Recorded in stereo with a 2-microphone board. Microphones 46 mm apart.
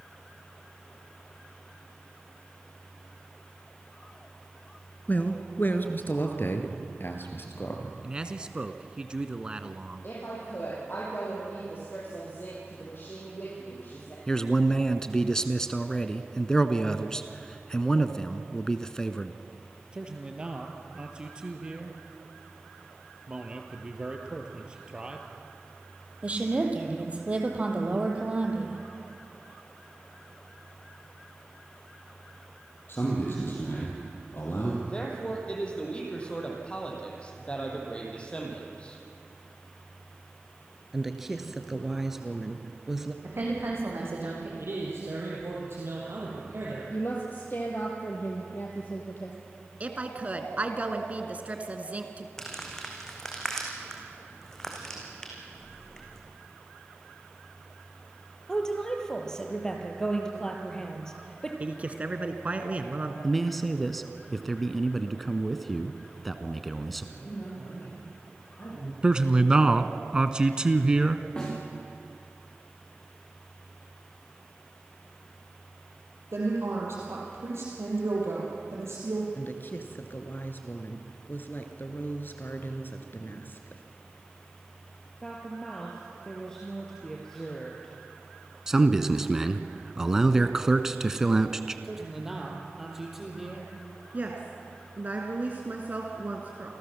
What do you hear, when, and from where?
5.1 s a man speaking: 35° left (ahead or behind), 1.8 m; by 8.0 s 55° left (ahead or behind), 3.5 m
8.0 s a man speaking: 20° right (ahead or behind), 1.3 m
10.0 s a woman speaking: 50° left (ahead or behind), 6 m
14.3 s a man speaking: 15° left (ahead or behind), 1.1 m
19.9 s a man speaking: 20° right (ahead or behind), 3 m
26.2 s a woman speaking: 30° right (ahead or behind), 3.5 m
32.9 s a man speaking: 55° left (ahead or behind), 4.5 m
34.9 s a man speaking: 25° left (ahead or behind), 5.5 m
40.9 s a woman speaking: 5° right (ahead or behind), 2 m
43.2 s a woman speaking: 60° right (ahead or behind), 8 m
44.6 s a man speaking: 65° right (ahead or behind), 5.5 m
46.9 s a woman speaking: 50° left (ahead or behind), 3 m
49.8 s a woman speaking: 30° right (ahead or behind), 2.0 m
52.4 s crumpling: 10° left (ahead or behind), 3.5 m
58.5 s a woman speaking: 10° left (ahead or behind), 3.5 m
61.6 s a man speaking: 30° right (ahead or behind), 1.7 m
63.2 s a man speaking: 5° left (ahead or behind), 1.2 m
67.2 s a man speaking: 60° left (ahead or behind), 9 m
69.0 s a man speaking: 20° right (ahead or behind), 1.0 m
71.4 s a snare drum: 20° left (ahead or behind), 8.5 m
76.3 s a woman speaking: 70° right (ahead or behind), 5 m
79.3 s a woman speaking: 50° left (ahead or behind), 2.5 m
85.2 s a woman speaking: 15° left (ahead or behind), 3 m
88.7 s a man speaking: 10° right (ahead or behind), 1.2 m
91.8 s a man speaking: 5° right (ahead or behind), 4.5 m
94.1 s a woman speaking: 40° right (ahead or behind), 2.0 m